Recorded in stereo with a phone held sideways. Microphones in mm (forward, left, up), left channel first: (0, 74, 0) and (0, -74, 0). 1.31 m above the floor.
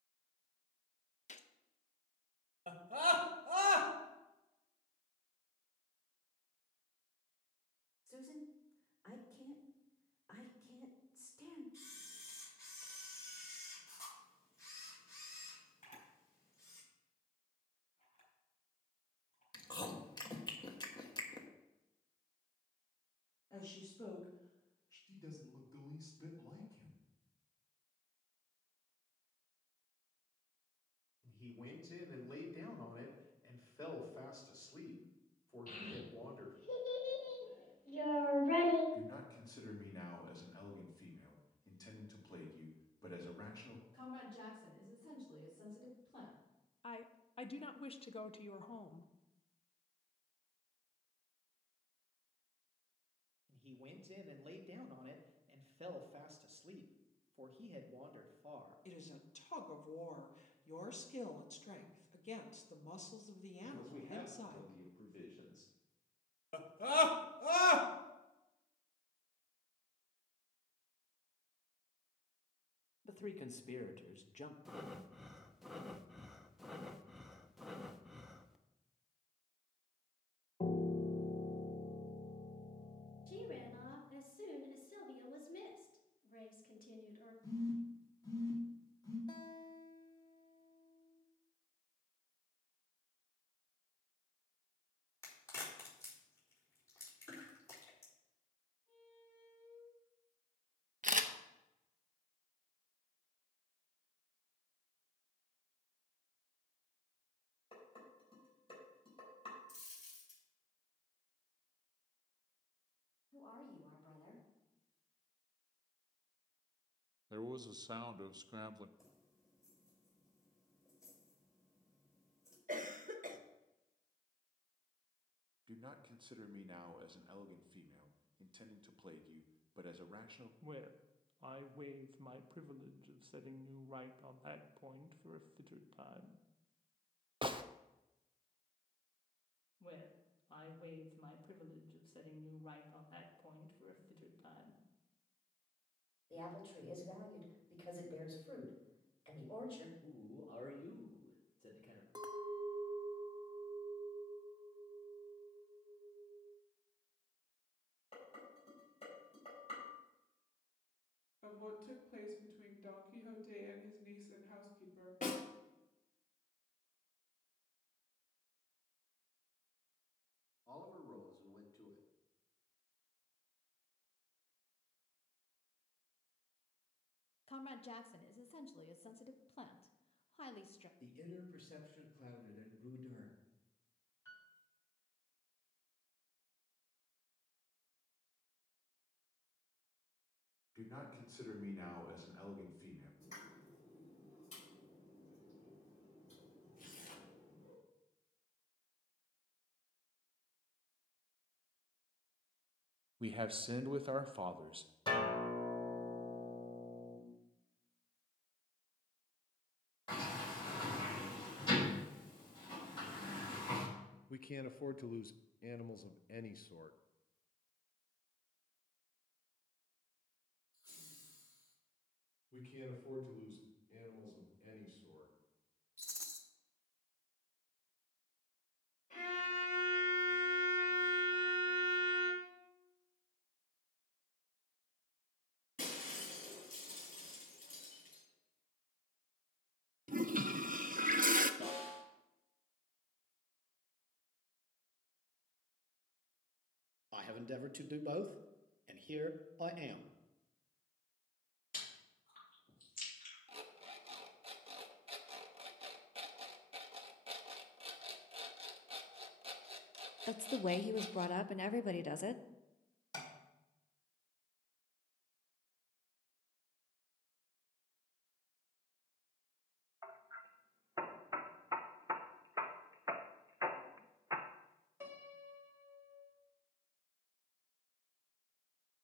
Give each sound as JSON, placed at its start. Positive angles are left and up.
{"t": 1.3, "sound": "a gunshot", "side_deg": 55, "distance_m": 0.6}
{"t": 2.7, "sound": "a scream", "side_deg": -55, "distance_m": 1.8}
{"t": 8.1, "sound": "a woman speaking", "side_deg": 20, "distance_m": 4.5}
{"t": 11.7, "sound": "a camera shutter", "side_deg": 20, "distance_m": 5.0}
{"t": 15.8, "sound": "a camera shutter", "side_deg": 55, "distance_m": 4.0}
{"t": 19.5, "sound": "chewing", "side_deg": 30, "distance_m": 1.3}
{"t": 23.5, "sound": "a woman speaking", "side_deg": 25, "distance_m": 2.0}
{"t": 25.1, "sound": "a man speaking", "side_deg": 25, "distance_m": 3.0}
{"t": 31.2, "sound": "a man speaking", "side_deg": 25, "distance_m": 4.0}
{"t": 35.7, "sound": "a child speaking", "side_deg": 75, "distance_m": 4.0}
{"t": 38.9, "sound": "a man speaking", "side_deg": 25, "distance_m": 2.5}
{"t": 43.9, "sound": "a woman speaking", "side_deg": 40, "distance_m": 3.5}
{"t": 46.8, "sound": "a woman speaking", "side_deg": 40, "distance_m": 0.8}
{"t": 53.5, "sound": "a man speaking", "side_deg": -45, "distance_m": 1.3}
{"t": 58.9, "sound": "a woman speaking", "side_deg": 50, "distance_m": 1.4}
{"t": 63.6, "sound": "a man speaking", "side_deg": 55, "distance_m": 1.4}
{"t": 66.5, "sound": "a scream", "side_deg": 85, "distance_m": 1.5}
{"t": 73.0, "sound": "a man speaking", "side_deg": 50, "distance_m": 1.1}
{"t": 74.7, "sound": "breathing", "side_deg": -5, "distance_m": 0.8}
{"t": 80.6, "sound": "a piano", "side_deg": 40, "distance_m": 0.7}
{"t": 83.3, "sound": "a woman speaking", "side_deg": 70, "distance_m": 2.5}
{"t": 87.4, "sound": "a phone buzzing", "side_deg": 25, "distance_m": 3.0}
{"t": 89.3, "sound": "a guitar", "side_deg": 30, "distance_m": 1.3}
{"t": 95.2, "sound": "a crack", "side_deg": 20, "distance_m": 4.0}
{"t": 98.9, "sound": "a squeak", "side_deg": 15, "distance_m": 5.5}
{"t": 101.0, "sound": "a camera shutter", "side_deg": -60, "distance_m": 0.7}
{"t": 107.7, "sound": "dishes clattering", "side_deg": 40, "distance_m": 4.0}
{"t": 109.7, "sound": "a dropped coin", "side_deg": 55, "distance_m": 6.0}
{"t": 113.3, "sound": "a woman speaking", "side_deg": 35, "distance_m": 3.0}
{"t": 117.3, "sound": "a man speaking", "side_deg": -30, "distance_m": 0.5}
{"t": 119.0, "sound": "keys jangling", "side_deg": 20, "distance_m": 5.5}
{"t": 122.7, "sound": "a cough", "side_deg": -65, "distance_m": 1.1}
{"t": 125.7, "sound": "a man speaking", "side_deg": -35, "distance_m": 0.9}
{"t": 130.6, "sound": "a woman speaking", "side_deg": -35, "distance_m": 0.8}
{"t": 137.4, "sound": "a gunshot", "side_deg": -35, "distance_m": 0.6}
{"t": 139.8, "sound": "a woman speaking", "side_deg": 35, "distance_m": 2.0}
{"t": 146.3, "sound": "a woman speaking", "side_deg": 40, "distance_m": 5.5}
{"t": 150.0, "sound": "a man speaking", "side_deg": 55, "distance_m": 2.5}
{"t": 152.2, "sound": "a clink", "side_deg": -30, "distance_m": 0.8}
{"t": 158.1, "sound": "dishes clattering", "side_deg": 45, "distance_m": 4.5}
{"t": 161.4, "sound": "a woman speaking", "side_deg": 75, "distance_m": 3.0}
{"t": 165.2, "sound": "a snare drum", "side_deg": 60, "distance_m": 3.5}
{"t": 170.7, "sound": "a man speaking", "side_deg": 25, "distance_m": 2.5}
{"t": 177.5, "sound": "a woman speaking", "side_deg": 45, "distance_m": 0.8}
{"t": 181.0, "sound": "a man speaking", "side_deg": 80, "distance_m": 2.5}
{"t": 184.2, "sound": "a piano", "side_deg": 15, "distance_m": 4.5}
{"t": 190.8, "sound": "a man speaking", "side_deg": 20, "distance_m": 4.0}
{"t": 193.2, "sound": "a pop", "side_deg": 50, "distance_m": 5.0}
{"t": 196.8, "sound": "tearing paper", "side_deg": 70, "distance_m": 1.6}
{"t": 203.2, "sound": "a man speaking", "side_deg": -35, "distance_m": 0.6}
{"t": 205.1, "sound": "a guitar", "side_deg": 35, "distance_m": 4.0}
{"t": 210.1, "sound": "a sliding door", "side_deg": 35, "distance_m": 4.5}
{"t": 214.3, "sound": "a man speaking", "side_deg": 80, "distance_m": 0.5}
{"t": 220.7, "sound": "laughter", "side_deg": 25, "distance_m": 4.5}
{"t": 222.5, "sound": "a man speaking", "side_deg": 60, "distance_m": 4.0}
{"t": 226.0, "sound": "a rattle", "side_deg": -20, "distance_m": 1.2}
{"t": 229.1, "sound": "a violin", "side_deg": 55, "distance_m": 5.0}
{"t": 235.8, "sound": "breaking glass", "side_deg": 65, "distance_m": 5.0}
{"t": 240.1, "sound": "a toilet flushing", "side_deg": -65, "distance_m": 0.6}
{"t": 241.6, "sound": "a snare drum", "side_deg": 55, "distance_m": 3.5}
{"t": 247.1, "sound": "a man speaking", "side_deg": -70, "distance_m": 0.7}
{"t": 251.7, "sound": "chewing", "side_deg": 65, "distance_m": 3.5}
{"t": 253.5, "sound": "an alarm clock", "side_deg": -40, "distance_m": 0.9}
{"t": 260.3, "sound": "a woman speaking", "side_deg": 60, "distance_m": 0.5}
{"t": 263.1, "sound": "tapping", "side_deg": 25, "distance_m": 2.0}
{"t": 270.0, "sound": "hammering", "side_deg": -25, "distance_m": 0.8}
{"t": 275.0, "sound": "a piano", "side_deg": -15, "distance_m": 1.8}